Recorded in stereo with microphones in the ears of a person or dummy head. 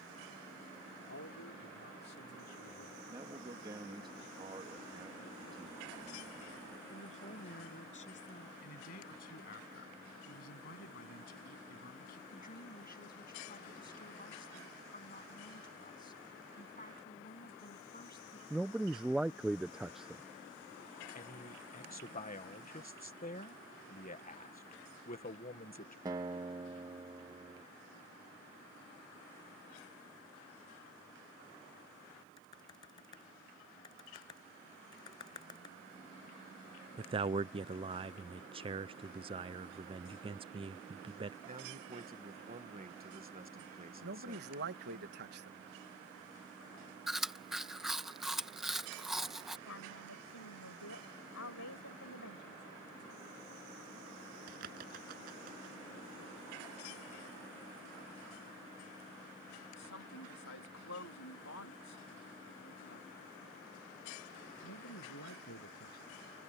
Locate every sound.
1.1 s a man speaking: 65° left (ahead or behind)
3.1 s a man speaking: 25° right (ahead or behind)
6.9 s a woman speaking: 45° left (ahead or behind)
8.6 s a man speaking: 60° left (ahead or behind)
12.3 s a woman speaking: 35° left (ahead or behind)
18.5 s a man speaking: 5° right (ahead or behind)
21.1 s a man speaking: 30° left (ahead or behind)
26.1 s a guitar: 20° right (ahead or behind)
32.4 s typing on a keyboard: 30° left (ahead or behind)
37.0 s a man speaking: 25° right (ahead or behind)
41.5 s a man speaking: 30° right (ahead or behind)
44.0 s a man speaking: 55° right (ahead or behind)
47.1 s chewing: centre (ahead or behind)
49.7 s a woman speaking: 85° left
54.5 s a bird: 55° right (ahead or behind)
59.8 s a woman speaking: 70° left (ahead or behind)
64.6 s a man speaking: 65° left (ahead or behind)